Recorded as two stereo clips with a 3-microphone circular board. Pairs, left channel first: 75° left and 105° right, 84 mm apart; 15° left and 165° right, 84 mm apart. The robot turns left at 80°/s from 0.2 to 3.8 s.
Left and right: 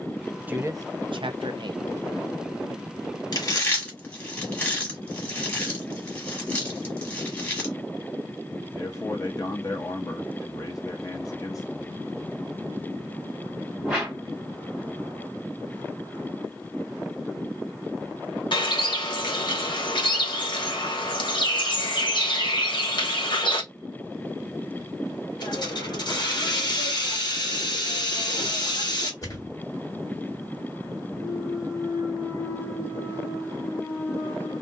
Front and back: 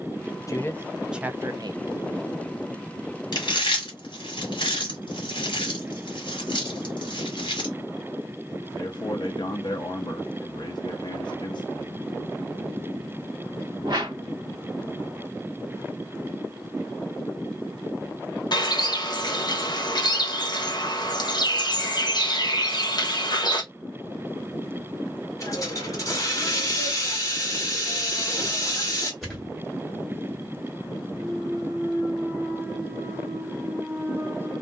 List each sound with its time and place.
0.5 s a man speaking: 35° right, 0.5 m; by 1.8 s 140° right, 0.5 m
3.3 s chewing: 45° left, 1.1 m; by 7.7 s 5° left, 1.1 m
8.7 s a man speaking: 35° left, 0.7 m
13.8 s a whoosh: 175° left, 1.4 m
18.5 s a bird: 50° left, 1.1 m
25.4 s a hiss: 60° left, 1.1 m
29.2 s a thud: 105° left, 1.3 m
31.2 s a clunk: 110° left, 0.9 m